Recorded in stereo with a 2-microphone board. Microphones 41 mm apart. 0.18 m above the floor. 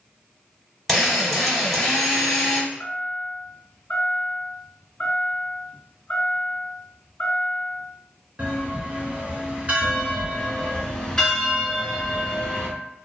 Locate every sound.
0.9 s a drill: 5° left (ahead or behind), 1.2 m
2.7 s a chime: 40° left (ahead or behind), 1.1 m
8.4 s a bell: 35° right (ahead or behind), 0.8 m
9.8 s a bell: 15° left (ahead or behind), 1.6 m